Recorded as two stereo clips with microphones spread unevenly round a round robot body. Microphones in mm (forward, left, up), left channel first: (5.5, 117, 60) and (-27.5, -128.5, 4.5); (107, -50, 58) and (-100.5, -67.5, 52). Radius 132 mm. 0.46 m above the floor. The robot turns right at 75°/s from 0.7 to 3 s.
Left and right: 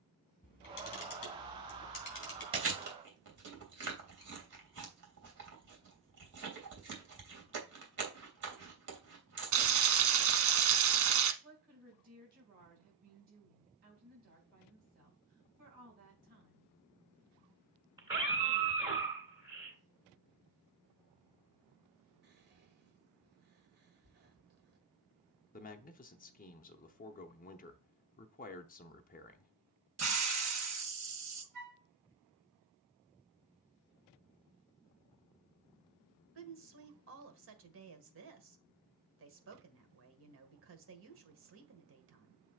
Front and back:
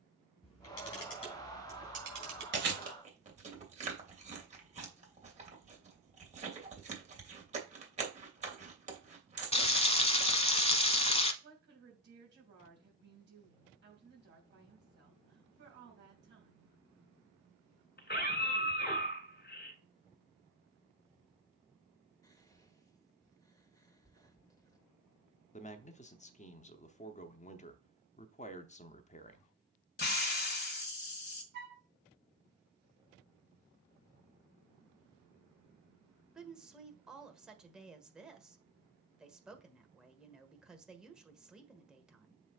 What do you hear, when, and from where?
0.4 s a camera shutter: 30° left, 3.5 m; by 2.4 s 160° left, 3.5 m
2.5 s chewing: 160° right, 3 m; by 10.4 s 125° right, 3 m
9.5 s frying: 55° right, 0.9 m
11.4 s a woman speaking: 145° right, 3.5 m
18.0 s a scream: 30° right, 2.5 m
22.2 s whispering: 70° right, 1.9 m
25.5 s a man speaking: 30° left, 0.8 m
30.0 s a hiss: 35° right, 1.7 m
31.5 s a flute: 140° right, 1.7 m
36.4 s a woman speaking: 90° right, 1.6 m